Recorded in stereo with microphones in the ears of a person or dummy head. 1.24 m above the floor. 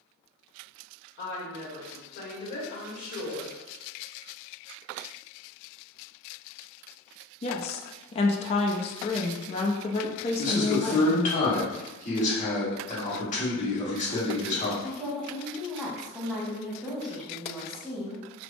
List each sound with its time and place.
1.2 s a woman speaking: 50° left (ahead or behind), 1.4 m
7.4 s a woman speaking: 30° left (ahead or behind), 0.5 m
10.4 s a man speaking: 40° left (ahead or behind), 1.4 m
14.8 s a woman speaking: centre (ahead or behind), 0.8 m